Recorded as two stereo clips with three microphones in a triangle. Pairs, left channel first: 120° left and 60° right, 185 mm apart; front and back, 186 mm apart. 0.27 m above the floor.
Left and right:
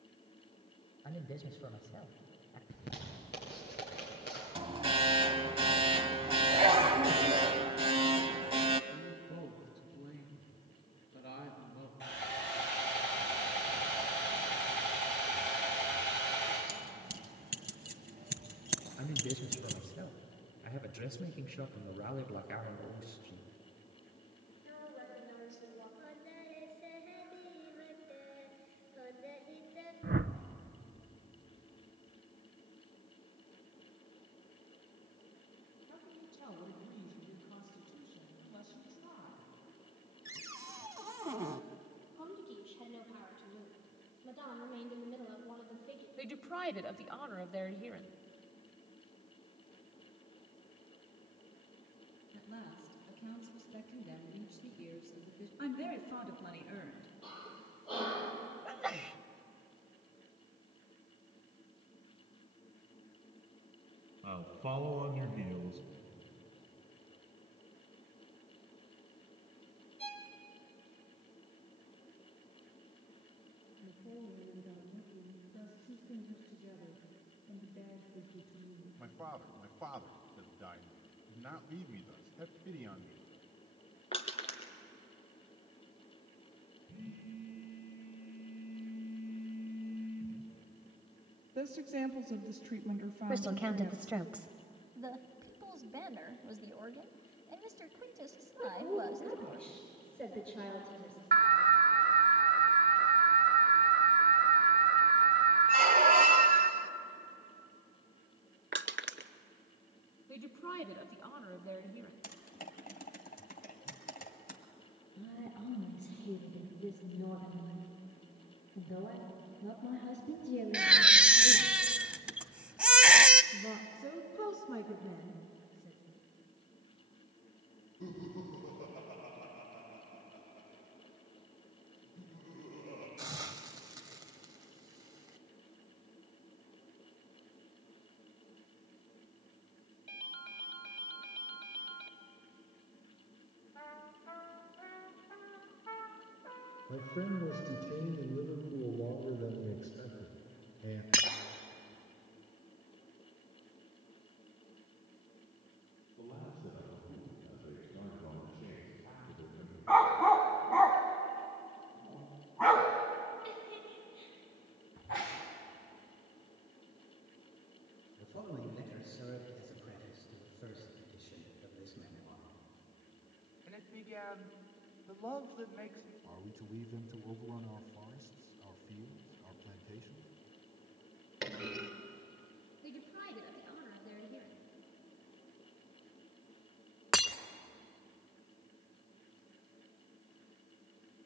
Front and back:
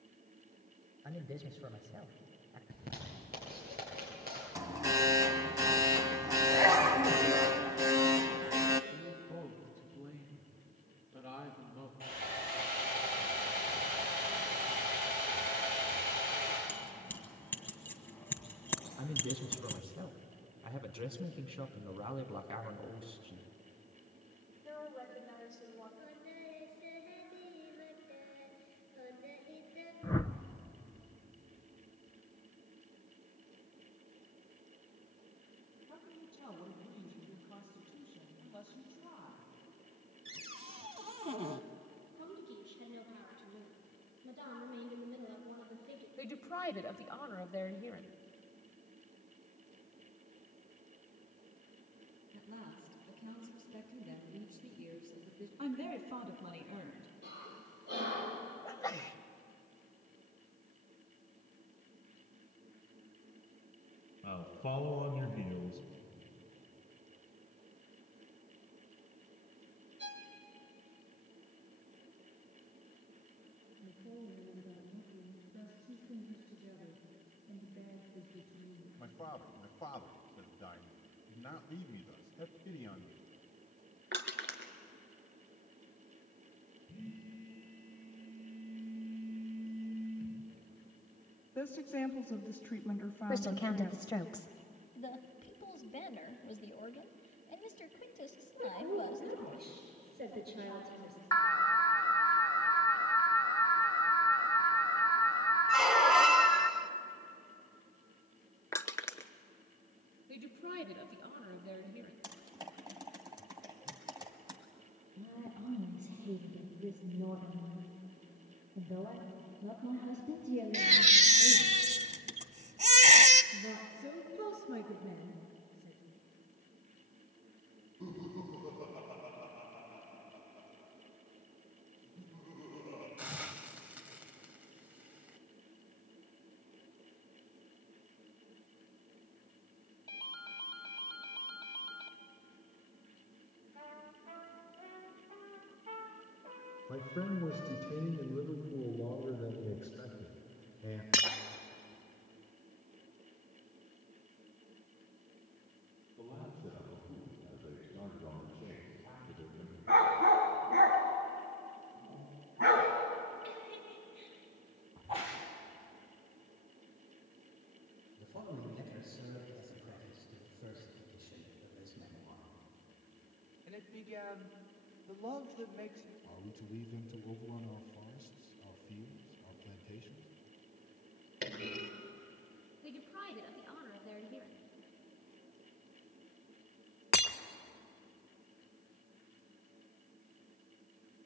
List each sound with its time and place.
1.0 s a man speaking: 145° left, 1.7 m
2.7 s a zipper: 145° left, 8.5 m
4.5 s an alarm: 115° right, 1.0 m
8.9 s a woman speaking: 105° left, 4 m
12.0 s sawing: 140° left, 8.5 m
16.7 s keys jangling: 75° right, 1.2 m
19.0 s a man speaking: 125° left, 2.5 m
24.6 s a woman speaking: 100° left, 8 m
26.0 s singing: 155° right, 3.5 m
30.0 s a whoosh: 70° right, 0.9 m
35.9 s a woman speaking: 115° left, 7 m
40.2 s a cupboard door: 130° right, 1.1 m
42.1 s a woman speaking: 175° left, 7 m
46.2 s a woman speaking: 30° left, 1.0 m
52.3 s a woman speaking: 145° left, 3 m
55.6 s a woman speaking: 130° left, 2.5 m
57.2 s breathing: straight behind, 8 m
58.6 s a sneeze: 20° left, 0.9 m
64.2 s a man speaking: 25° right, 1.7 m
70.0 s a violin: straight behind, 2.5 m
73.8 s a woman speaking: 150° left, 5 m
79.0 s a man speaking: 15° left, 1.1 m
84.1 s crushing: 175° left, 1.9 m
86.9 s a phone buzzing: 95° left, 5.5 m
91.5 s a woman speaking: 70° right, 1.5 m
93.3 s a woman speaking: 10° left, 0.9 m
95.0 s a woman speaking: straight ahead, 1.2 m
98.6 s a woman speaking: 155° right, 4 m
101.3 s an alarm: 65° right, 1.1 m
105.7 s a squeak: 95° right, 0.9 m
108.7 s crushing: 75° right, 0.9 m
110.3 s a woman speaking: 165° right, 2.5 m
112.2 s typing on a keyboard: 115° left, 1.6 m
115.2 s a woman speaking: 135° left, 3.5 m
120.7 s a baby crying: 145° right, 0.6 m
123.5 s a woman speaking: 170° right, 3.5 m
128.0 s laughter: 120° left, 9.5 m
133.2 s a hiss: 110° right, 1.1 m
140.1 s a ringtone: 65° right, 1.5 m
143.8 s a trumpet: 175° left, 1.9 m
146.9 s a man speaking: 75° left, 2.5 m
151.1 s breaking glass: 35° right, 1.8 m
156.2 s a man speaking: 115° left, 7 m
159.9 s a dog barking: 160° right, 5.5 m
163.4 s a giggle: 175° right, 6 m
165.0 s a crack: 120° left, 8 m
168.2 s a man speaking: 145° left, 10 m
173.7 s a woman speaking: 165° right, 1.6 m
176.2 s a man speaking: 10° left, 1.5 m
181.4 s a clunk: 150° right, 3 m
182.8 s a woman speaking: 95° left, 3.5 m
187.1 s breaking glass: 30° left, 0.8 m